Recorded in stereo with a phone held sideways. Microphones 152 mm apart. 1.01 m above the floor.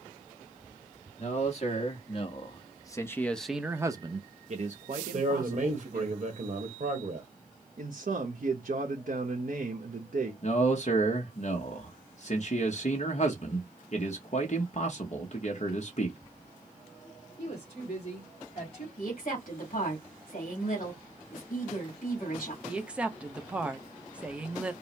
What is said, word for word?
No, sir, no. Since she has seen her husband, it is quite impossible. They are the mainspring of economic progress. In some, he had jotted down a name and a date. No, sir, no. Since she has seen her husband, it is quite impossible to get her to speak. He was too busy. Had too... He accepted the part, saying little. Was eager, feverish. He accepted the part, saying little.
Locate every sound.
1.2 s a man speaking: 50° left (ahead or behind), 1.7 m; by 6.1 s 80° right, 1.5 m
5.1 s a man speaking: 55° right (ahead or behind), 1.3 m
7.8 s a man speaking: 70° right (ahead or behind), 0.9 m
10.4 s a man speaking: 50° left (ahead or behind), 0.9 m
17.4 s a woman speaking: 40° left (ahead or behind), 2.5 m
19.0 s a woman speaking: 60° left (ahead or behind), 2.5 m
22.6 s a woman speaking: 10° right (ahead or behind), 0.8 m